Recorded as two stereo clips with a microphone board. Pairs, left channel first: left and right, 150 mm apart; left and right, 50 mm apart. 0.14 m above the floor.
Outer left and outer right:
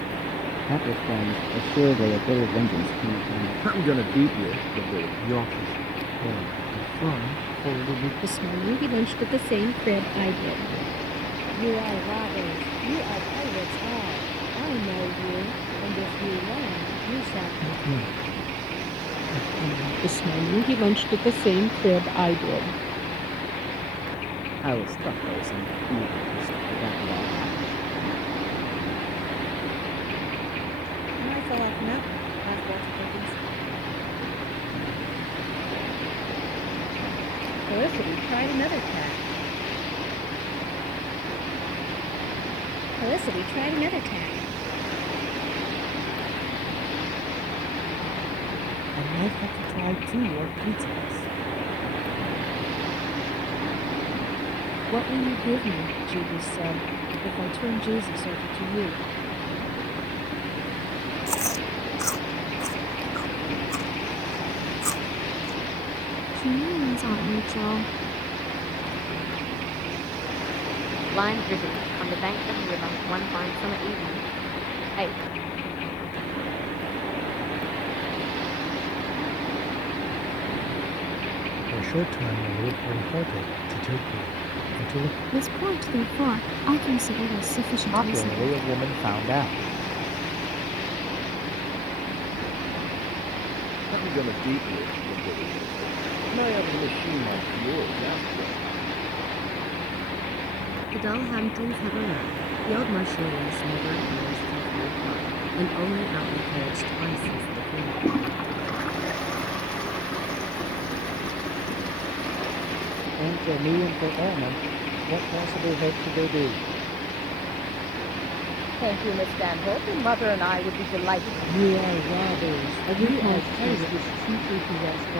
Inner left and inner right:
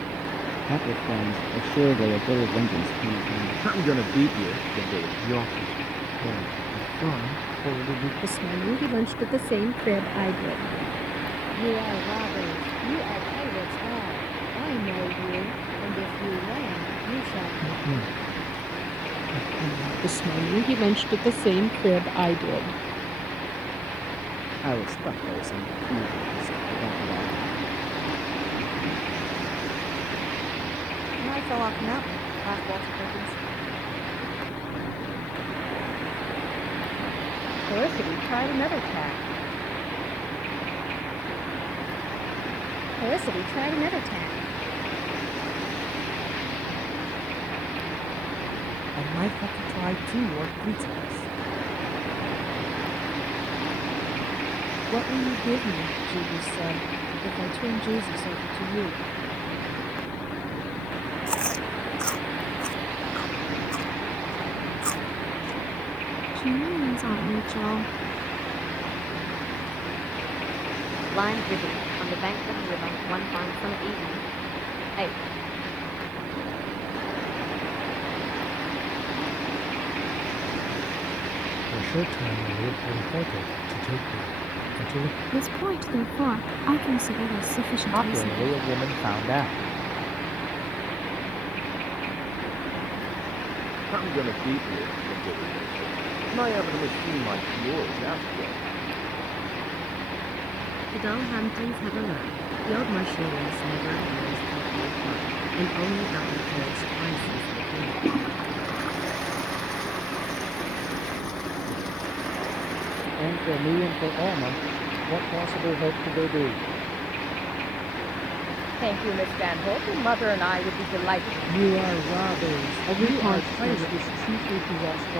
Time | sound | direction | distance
0.7 | a man speaking | 10° left (ahead or behind) | ?
3.6 | a man speaking | 15° right (ahead or behind) | ?
5.2 | a man speaking | 20° left (ahead or behind) | ?
8.2 | a woman speaking | 60° right (ahead or behind) | ?
11.5 | a woman speaking | 20° right (ahead or behind) | ?
17.6 | a man speaking | 35° left (ahead or behind) | ?
20.0 | a woman speaking | 5° left (ahead or behind) | ?
24.6 | a man speaking | 10° left (ahead or behind) | ?
31.2 | a woman speaking | 80° right | ?
37.7 | a woman speaking | 75° left (ahead or behind) | ?
43.0 | a woman speaking | 60° right (ahead or behind) | ?
48.9 | a man speaking | 55° right (ahead or behind) | ?
54.9 | a woman speaking | centre (ahead or behind) | ?
61.3 | chewing | 20° left (ahead or behind) | ?
66.3 | a woman speaking | 20° left (ahead or behind) | ?
71.1 | a woman speaking | centre (ahead or behind) | ?
81.7 | a man speaking | 5° left (ahead or behind) | ?
85.3 | a woman speaking | 25° right (ahead or behind) | ?
87.9 | a man speaking | 25° right (ahead or behind) | ?
93.9 | a man speaking | 70° right (ahead or behind) | ?
100.9 | a woman speaking | 25° right (ahead or behind) | ?
107.9 | a toilet flushing | 5° left (ahead or behind) | ?
113.2 | a man speaking | 65° right (ahead or behind) | ?
118.8 | a woman speaking | 20° right (ahead or behind) | ?
121.5 | a woman speaking | 50° right (ahead or behind) | ?
122.9 | a woman speaking | 70° right (ahead or behind) | ?